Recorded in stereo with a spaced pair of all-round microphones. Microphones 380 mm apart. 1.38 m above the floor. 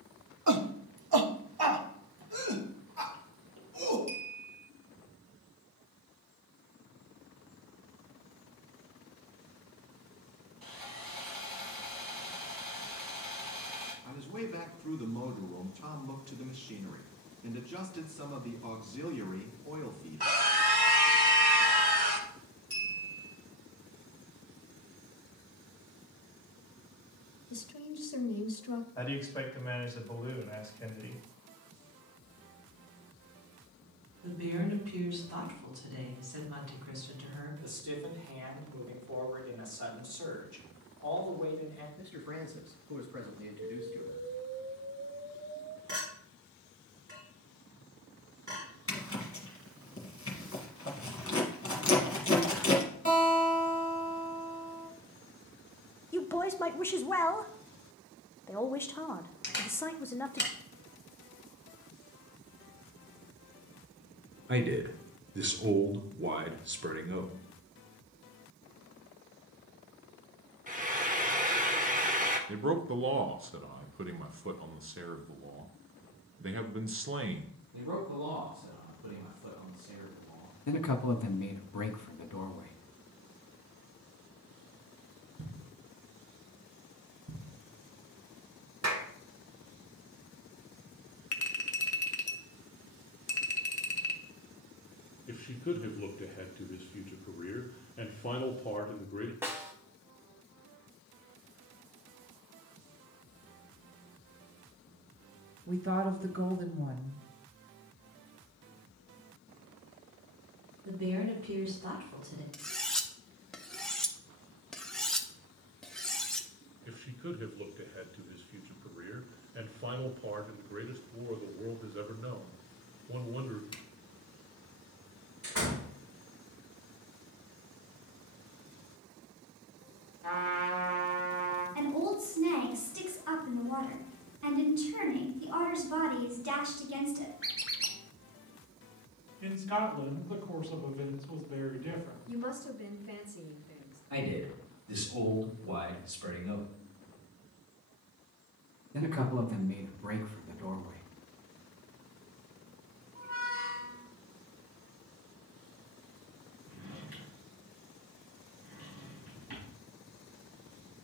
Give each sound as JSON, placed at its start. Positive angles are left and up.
{"t": 0.5, "sound": "a shout", "side_deg": -50, "distance_m": 0.7}
{"t": 4.1, "sound": "a clink", "side_deg": -55, "distance_m": 1.1}
{"t": 10.6, "sound": "sawing", "side_deg": -60, "distance_m": 1.7}
{"t": 14.0, "sound": "a man speaking", "side_deg": -50, "distance_m": 1.8}
{"t": 20.2, "sound": "a scream", "side_deg": -80, "distance_m": 1.2}
{"t": 22.7, "sound": "a clink", "side_deg": -65, "distance_m": 4.0}
{"t": 27.5, "sound": "a woman speaking", "side_deg": 80, "distance_m": 0.7}
{"t": 28.9, "sound": "a man speaking", "side_deg": 10, "distance_m": 2.0}
{"t": 34.2, "sound": "a woman speaking", "side_deg": -70, "distance_m": 3.0}
{"t": 37.6, "sound": "a man speaking", "side_deg": -85, "distance_m": 3.5}
{"t": 42.0, "sound": "a man speaking", "side_deg": -60, "distance_m": 1.9}
{"t": 43.6, "sound": "an explosion", "side_deg": -45, "distance_m": 0.8}
{"t": 45.9, "sound": "a clink", "side_deg": -50, "distance_m": 2.0}
{"t": 48.9, "sound": "a zipper", "side_deg": 35, "distance_m": 1.3}
{"t": 53.0, "sound": "a guitar", "side_deg": 20, "distance_m": 1.8}
{"t": 56.1, "sound": "a woman speaking", "side_deg": 5, "distance_m": 0.5}
{"t": 59.4, "sound": "a camera shutter", "side_deg": 25, "distance_m": 1.3}
{"t": 64.5, "sound": "a man speaking", "side_deg": -30, "distance_m": 0.7}
{"t": 70.7, "sound": "frying", "side_deg": -20, "distance_m": 0.7}
{"t": 72.5, "sound": "a man speaking", "side_deg": -35, "distance_m": 0.5}
{"t": 77.7, "sound": "a man speaking", "side_deg": -75, "distance_m": 4.0}
{"t": 80.7, "sound": "a man speaking", "side_deg": 55, "distance_m": 0.5}
{"t": 85.4, "sound": "a thud", "side_deg": -70, "distance_m": 2.5}
{"t": 88.8, "sound": "a clap", "side_deg": -45, "distance_m": 0.8}
{"t": 91.3, "sound": "a clink", "side_deg": 50, "distance_m": 0.5}
{"t": 95.3, "sound": "a man speaking", "side_deg": 20, "distance_m": 0.7}
{"t": 99.4, "sound": "a snare drum", "side_deg": -5, "distance_m": 0.7}
{"t": 105.7, "sound": "a woman speaking", "side_deg": -30, "distance_m": 1.0}
{"t": 110.8, "sound": "a woman speaking", "side_deg": -80, "distance_m": 1.8}
{"t": 112.5, "sound": "cutlery clinking", "side_deg": 0, "distance_m": 0.6}
{"t": 116.8, "sound": "a man speaking", "side_deg": -30, "distance_m": 0.9}
{"t": 123.7, "sound": "a zipper", "side_deg": 15, "distance_m": 0.5}
{"t": 125.4, "sound": "a door slam", "side_deg": -65, "distance_m": 3.5}
{"t": 130.2, "sound": "a trumpet", "side_deg": -75, "distance_m": 3.5}
{"t": 131.8, "sound": "a woman speaking", "side_deg": -50, "distance_m": 1.7}
{"t": 137.4, "sound": "a squeak", "side_deg": -40, "distance_m": 0.7}
{"t": 139.4, "sound": "a man speaking", "side_deg": -85, "distance_m": 2.5}
{"t": 142.3, "sound": "a woman speaking", "side_deg": -75, "distance_m": 1.5}
{"t": 144.1, "sound": "a man speaking", "side_deg": -65, "distance_m": 3.0}
{"t": 148.9, "sound": "a man speaking", "side_deg": -20, "distance_m": 1.6}
{"t": 153.2, "sound": "a squeak", "side_deg": -25, "distance_m": 1.0}
{"t": 156.6, "sound": "a drawer", "side_deg": -75, "distance_m": 4.0}